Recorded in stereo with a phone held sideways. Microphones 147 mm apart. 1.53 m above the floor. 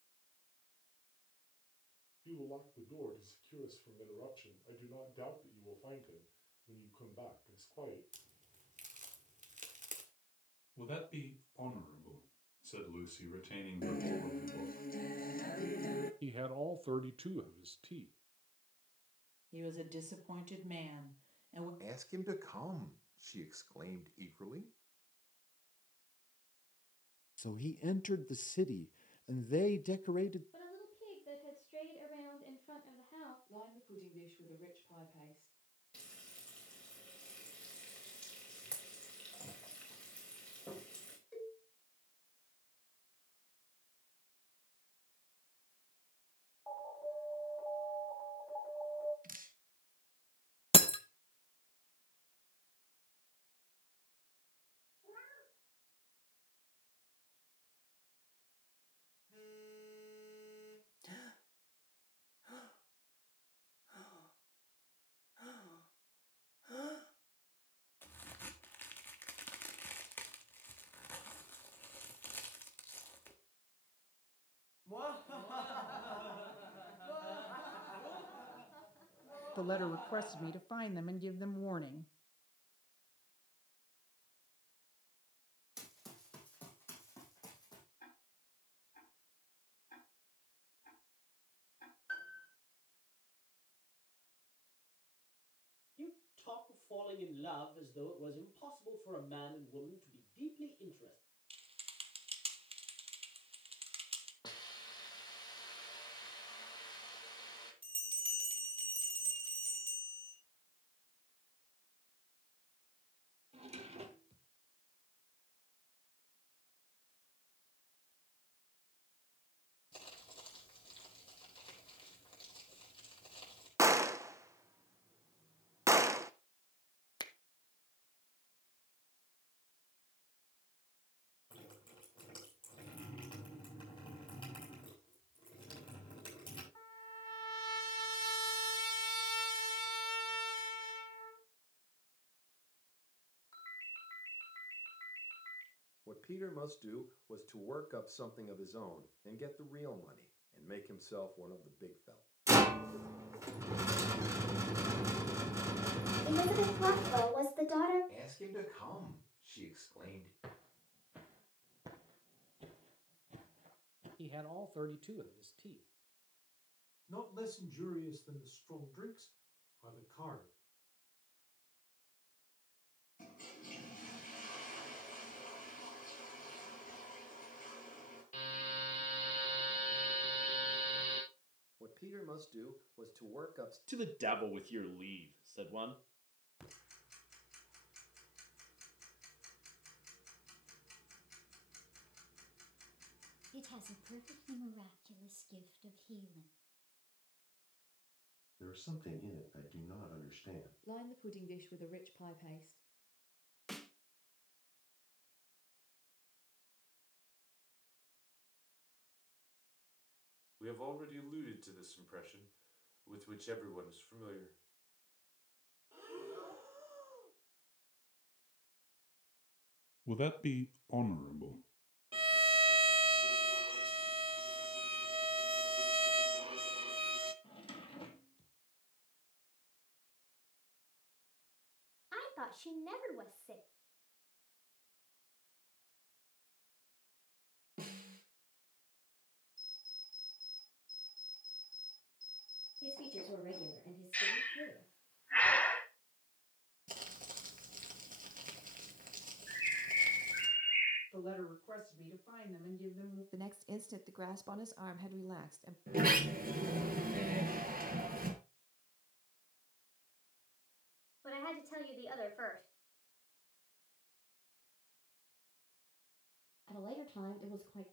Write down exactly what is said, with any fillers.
He will lock the door to secure us from interruption. I do not doubt that you will find him when you come back. It's quiet. Will that be honorable? Said Lucy, retaining her hold of the book. He had all thirty-two of his teeth. He was a disappointed man, and would ask him to come, she exclaimed eagerly. So he entered the city, and they decorated... But a little pig that had strayed around in front of the house lined the pudding dish with a rich pie paste. The letter requested me to find them and give them warning. You talk of falling in love as though it was impossible for a man and woman to be deeply interested. What Peter must do was to work up something of his own and get the real money and make himself one of the big fellas. Elizabeth Blackwell was the daughter... Ask him to come, she exclaimed. He had all thirty-two of his teeth. Not less injurious than the strong drinks are the cards. What Peter must do was to work up... To the devil with your leave, said one. It has a perfectly miraculous gift of healing. There is something in it I do not understand. Line the pudding dish with a rich pie paste. We have already alluded to this impression, with which everyone is familiar. Will that be honorable? I thought she never was sick. His features were regular and his skin clear. The letter requested me to find them and give them... The next instant, the grasp on his arm had relaxed and... But I had to tell you the other first. At a later time, it was quite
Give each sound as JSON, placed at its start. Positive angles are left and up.
{"t": 2.2, "sound": "a man speaking", "side_deg": 35, "distance_m": 5.5}
{"t": 8.1, "sound": "a crack", "side_deg": -55, "distance_m": 1.8}
{"t": 10.8, "sound": "a man speaking", "side_deg": 55, "distance_m": 5.5}
{"t": 13.8, "sound": "a guitar", "side_deg": 80, "distance_m": 0.8}
{"t": 16.2, "sound": "a man speaking", "side_deg": -40, "distance_m": 0.9}
{"t": 19.5, "sound": "a woman speaking", "side_deg": -55, "distance_m": 2.5}
{"t": 21.8, "sound": "a man speaking", "side_deg": -20, "distance_m": 1.2}
{"t": 27.4, "sound": "a man speaking", "side_deg": 65, "distance_m": 0.5}
{"t": 30.5, "sound": "a woman speaking", "side_deg": 50, "distance_m": 1.8}
{"t": 33.5, "sound": "a woman speaking", "side_deg": 60, "distance_m": 4.0}
{"t": 35.9, "sound": "frying", "side_deg": 5, "distance_m": 4.0}
{"t": 41.3, "sound": "a cowbell", "side_deg": 10, "distance_m": 8.5}
{"t": 46.7, "sound": "an alarm", "side_deg": 10, "distance_m": 6.5}
{"t": 49.2, "sound": "dripping", "side_deg": -70, "distance_m": 1.0}
{"t": 50.7, "sound": "breaking glass", "side_deg": 40, "distance_m": 0.9}
{"t": 55.0, "sound": "a cat meowing", "side_deg": 50, "distance_m": 7.0}
{"t": 59.3, "sound": "a phone buzzing", "side_deg": 25, "distance_m": 7.0}
{"t": 61.0, "sound": "a gasp", "side_deg": 30, "distance_m": 2.0}
{"t": 68.0, "sound": "a crack", "side_deg": 15, "distance_m": 1.4}
{"t": 74.9, "sound": "laughter", "side_deg": 15, "distance_m": 3.5}
{"t": 79.5, "sound": "a woman speaking", "side_deg": 30, "distance_m": 0.9}
{"t": 85.8, "sound": "running footsteps", "side_deg": -5, "distance_m": 4.0}
{"t": 88.0, "sound": "ticking", "side_deg": 75, "distance_m": 5.0}
{"t": 92.1, "sound": "a piano", "side_deg": 10, "distance_m": 5.5}
{"t": 96.0, "sound": "a man speaking", "side_deg": 55, "distance_m": 7.0}
{"t": 101.5, "sound": "typing on a keyboard", "side_deg": -40, "distance_m": 1.0}
{"t": 104.4, "sound": "a hiss", "side_deg": 30, "distance_m": 2.0}
{"t": 107.8, "sound": "a bell", "side_deg": -35, "distance_m": 2.5}
{"t": 113.5, "sound": "a drawer", "side_deg": -45, "distance_m": 1.6}
{"t": 119.9, "sound": "crumpling", "side_deg": 35, "distance_m": 4.0}
{"t": 123.8, "sound": "a gunshot", "side_deg": -20, "distance_m": 0.6}
{"t": 127.2, "sound": "a finger snap", "side_deg": 30, "distance_m": 0.6}
{"t": 131.5, "sound": "dripping", "side_deg": 35, "distance_m": 8.0}
{"t": 136.8, "sound": "a trumpet", "side_deg": 30, "distance_m": 3.5}
{"t": 143.5, "sound": "a ringtone", "side_deg": 25, "distance_m": 5.0}
{"t": 146.1, "sound": "a man speaking", "side_deg": 20, "distance_m": 1.6}
{"t": 152.5, "sound": "a rattle", "side_deg": -20, "distance_m": 1.6}
{"t": 156.2, "sound": "a woman speaking", "side_deg": 15, "distance_m": 5.5}
{"t": 158.1, "sound": "a man speaking", "side_deg": 5, "distance_m": 5.0}
{"t": 160.4, "sound": "footsteps", "side_deg": 0, "distance_m": 3.0}
{"t": 164.2, "sound": "a man speaking", "side_deg": -40, "distance_m": 1.3}
{"t": 167.1, "sound": "a man speaking", "side_deg": 25, "distance_m": 4.5}
{"t": 173.2, "sound": "a toilet flushing", "side_deg": 70, "distance_m": 4.5}
{"t": 178.3, "sound": "a buzzer", "side_deg": 55, "distance_m": 5.0}
{"t": 181.8, "sound": "a man speaking", "side_deg": -25, "distance_m": 1.9}
{"t": 183.9, "sound": "a man speaking", "side_deg": -55, "distance_m": 1.7}
{"t": 186.6, "sound": "ticking", "side_deg": 0, "distance_m": 5.5}
{"t": 193.5, "sound": "a woman speaking", "side_deg": -40, "distance_m": 2.0}
{"t": 198.6, "sound": "a man speaking", "side_deg": 35, "distance_m": 2.5}
{"t": 200.8, "sound": "a woman speaking", "side_deg": 70, "distance_m": 1.0}
{"t": 203.7, "sound": "a snare drum", "side_deg": 0, "distance_m": 0.7}
{"t": 210.6, "sound": "a man speaking", "side_deg": 0, "distance_m": 4.0}
{"t": 215.9, "sound": "breathing", "side_deg": -15, "distance_m": 2.0}
{"t": 220.1, "sound": "a man speaking", "side_deg": 60, "distance_m": 0.6}
{"t": 222.1, "sound": "a violin", "side_deg": -40, "distance_m": 0.7}
{"t": 227.4, "sound": "a drawer", "side_deg": 40, "distance_m": 1.5}
{"t": 232.1, "sound": "a woman speaking", "side_deg": 0, "distance_m": 3.0}
{"t": 237.8, "sound": "a snare drum", "side_deg": -80, "distance_m": 1.7}
{"t": 239.6, "sound": "an alarm clock", "side_deg": 60, "distance_m": 7.0}
{"t": 242.8, "sound": "a woman speaking", "side_deg": 70, "distance_m": 4.0}
{"t": 244.1, "sound": "breathing", "side_deg": 10, "distance_m": 0.6}
{"t": 246.9, "sound": "crumpling", "side_deg": -70, "distance_m": 1.9}
{"t": 249.5, "sound": "a bird", "side_deg": 15, "distance_m": 6.0}
{"t": 251.1, "sound": "a woman speaking", "side_deg": 35, "distance_m": 6.5}
{"t": 253.3, "sound": "a woman speaking", "side_deg": -25, "distance_m": 0.8}
{"t": 255.9, "sound": "a sliding door", "side_deg": -80, "distance_m": 1.4}
{"t": 261.2, "sound": "a woman speaking", "side_deg": 20, "distance_m": 4.5}
{"t": 266.7, "sound": "a woman speaking", "side_deg": 35, "distance_m": 2.5}